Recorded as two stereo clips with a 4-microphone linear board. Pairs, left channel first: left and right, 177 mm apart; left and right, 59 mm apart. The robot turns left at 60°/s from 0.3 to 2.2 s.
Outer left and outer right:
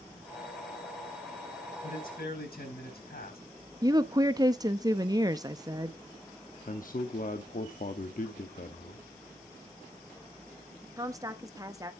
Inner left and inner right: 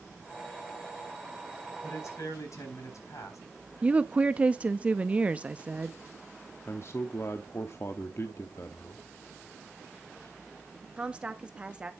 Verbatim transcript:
But it's barely ten minutes past. You have a queer taste in souvenirs, I said. I'm so glad poor father did get that help. Homestuck has passed out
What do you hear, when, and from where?
1.8 s a man speaking: 45° left (ahead or behind), 4.5 m; by 3.4 s 70° left (ahead or behind), 4.5 m
3.8 s a woman speaking: 20° right (ahead or behind), 0.5 m
6.7 s a man speaking: 55° left (ahead or behind), 1.1 m
11.0 s a woman speaking: 20° right (ahead or behind), 1.3 m